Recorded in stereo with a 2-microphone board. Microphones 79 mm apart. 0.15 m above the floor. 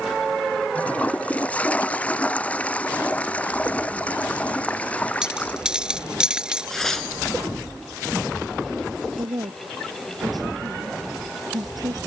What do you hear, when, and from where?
0.8 s a toilet flushing: 20° left (ahead or behind)
5.2 s a dropped coin: 10° right (ahead or behind)
6.7 s tearing paper: 5° left (ahead or behind)
9.2 s a woman speaking: 55° right (ahead or behind)